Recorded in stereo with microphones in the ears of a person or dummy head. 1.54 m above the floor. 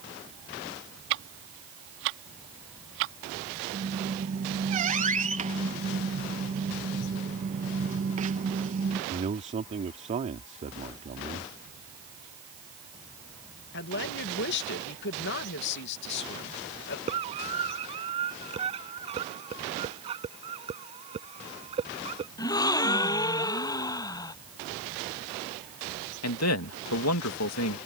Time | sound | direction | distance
1.1 | ticking | 65° right (ahead or behind) | ?
3.7 | a squeak | 35° right (ahead or behind) | ?
9.1 | a man speaking | 35° right (ahead or behind) | ?
13.7 | a woman speaking | 65° left (ahead or behind) | ?
17.1 | a scream | 30° right (ahead or behind) | ?
22.4 | a gasp | 20° left (ahead or behind) | ?
26.2 | a man speaking | 85° left | ?